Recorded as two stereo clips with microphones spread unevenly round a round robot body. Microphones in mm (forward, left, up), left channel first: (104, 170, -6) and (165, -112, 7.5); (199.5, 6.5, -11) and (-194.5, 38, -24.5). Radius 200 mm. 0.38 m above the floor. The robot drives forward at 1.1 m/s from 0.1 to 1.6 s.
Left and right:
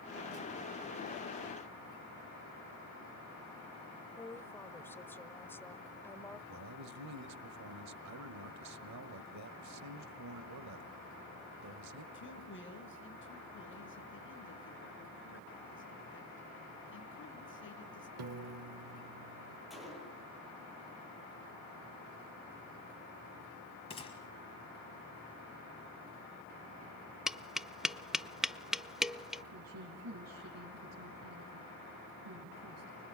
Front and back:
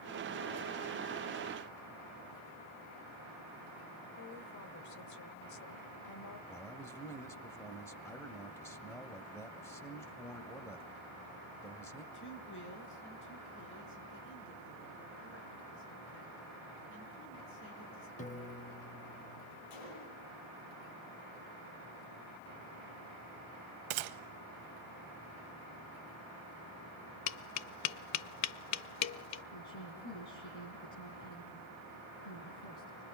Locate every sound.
4.2 s a woman speaking: 25° left, 1.6 m
6.5 s a man speaking: 90° right, 1.5 m
12.1 s a man speaking: 55° left, 4.5 m
18.2 s a piano: 75° right, 1.0 m
19.7 s a gunshot: 10° left, 8.5 m
23.9 s a gunshot: 175° left, 1.1 m
27.3 s tapping: 15° left, 0.5 m
29.5 s a woman speaking: 50° right, 3.5 m